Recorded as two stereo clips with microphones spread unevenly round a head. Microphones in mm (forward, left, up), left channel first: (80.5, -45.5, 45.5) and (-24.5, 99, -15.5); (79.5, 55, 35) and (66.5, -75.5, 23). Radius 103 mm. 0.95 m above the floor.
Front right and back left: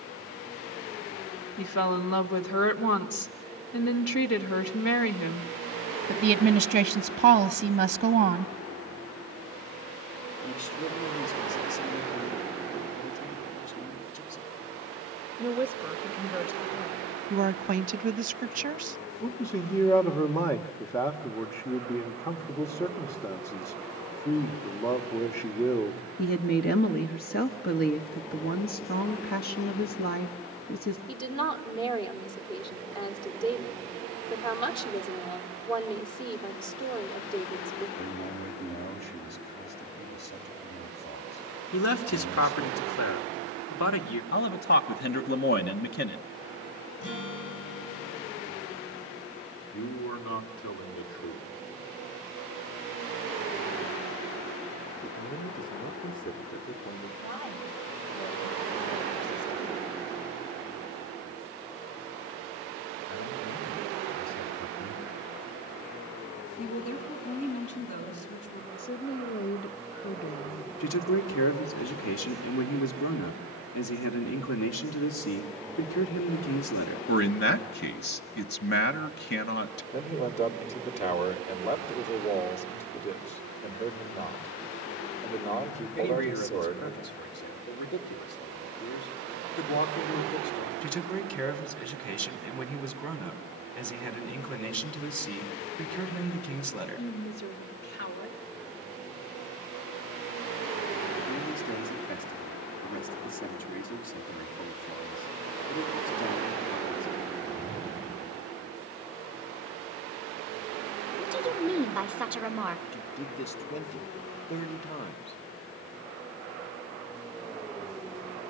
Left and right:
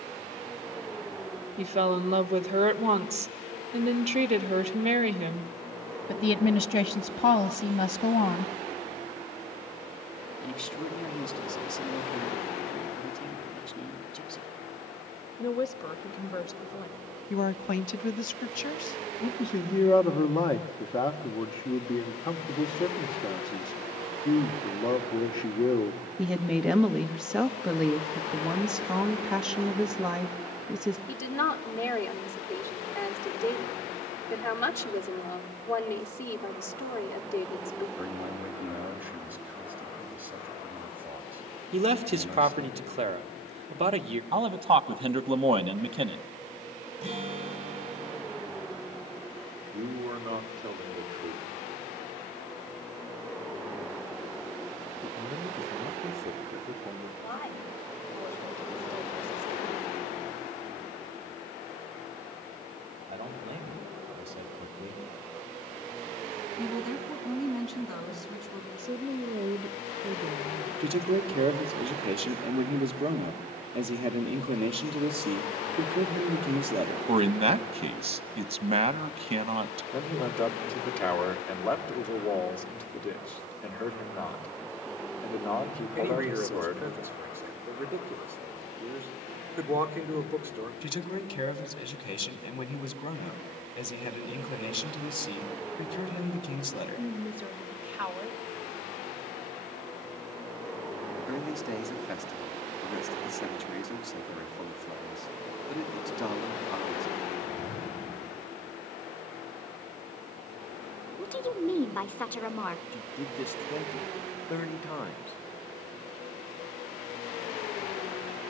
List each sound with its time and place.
1.6 s a woman speaking: 65° right, 1.6 m
6.1 s a woman speaking: 145° left, 0.6 m
10.4 s a man speaking: straight ahead, 2 m
15.4 s a woman speaking: 125° left, 0.8 m
17.3 s a woman speaking: 105° left, 0.6 m
19.2 s a man speaking: 25° left, 1.5 m
26.2 s a woman speaking: 15° right, 1.3 m
31.1 s a woman speaking: 15° left, 3 m
38.0 s a man speaking: 20° right, 6 m
41.7 s a man speaking: 55° right, 1.3 m
44.3 s a man speaking: 95° right, 1.2 m
47.0 s a guitar: 55° right, 3.5 m
49.7 s a man speaking: 40° right, 2.5 m
55.0 s a man speaking: 95° right, 1.0 m
57.2 s a woman speaking: 10° left, 5.5 m
63.1 s a man speaking: 55° right, 2.5 m
66.6 s a woman speaking: 5° right, 8.5 m
68.8 s a woman speaking: 100° right, 0.9 m
70.8 s a man speaking: 50° right, 1.5 m
77.1 s a man speaking: 95° right, 1.2 m
79.9 s a man speaking: 5° left, 3 m
86.0 s a man speaking: 25° right, 2.5 m
90.8 s a man speaking: 35° left, 4 m
97.0 s a woman speaking: 20° right, 2.5 m
101.3 s a man speaking: 5° right, 2.5 m
107.4 s a whoosh: 50° left, 2.5 m
111.2 s a woman speaking: 160° left, 0.7 m
112.9 s a man speaking: 10° left, 1.3 m